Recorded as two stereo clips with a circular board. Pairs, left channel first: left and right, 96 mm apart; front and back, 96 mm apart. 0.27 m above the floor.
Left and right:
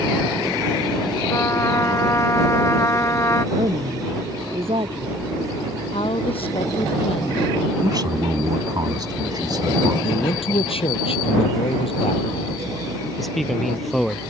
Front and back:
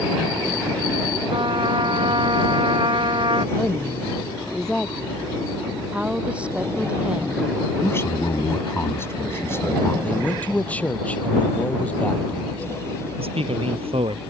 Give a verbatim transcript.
Oh yeah, exactly. How the specters play. Eventually, Will Ward promised her, she said. They went to a church in the very first bathroom. The speaker leaned forward.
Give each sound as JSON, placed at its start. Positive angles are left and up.
{"t": 1.3, "sound": "a trumpet", "azimuth_deg": 150}
{"t": 3.5, "sound": "a woman speaking", "azimuth_deg": -85}
{"t": 5.9, "sound": "a woman speaking", "azimuth_deg": 105}
{"t": 7.8, "sound": "a man speaking", "azimuth_deg": -60}
{"t": 10.0, "sound": "a man speaking", "azimuth_deg": 75}
{"t": 13.2, "sound": "a man speaking", "azimuth_deg": 180}